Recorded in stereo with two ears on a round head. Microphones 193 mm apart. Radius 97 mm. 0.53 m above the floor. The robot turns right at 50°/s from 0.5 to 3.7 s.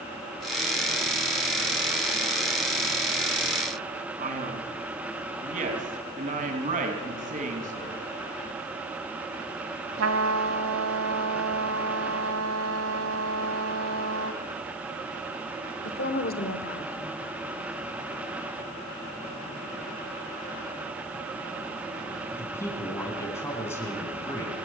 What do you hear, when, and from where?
4.2 s a man speaking: 40° right (ahead or behind), 4.5 m
10.0 s a trumpet: 70° right (ahead or behind), 1.7 m
15.8 s a woman speaking: 45° left (ahead or behind), 2 m
22.3 s a man speaking: 15° left (ahead or behind), 4 m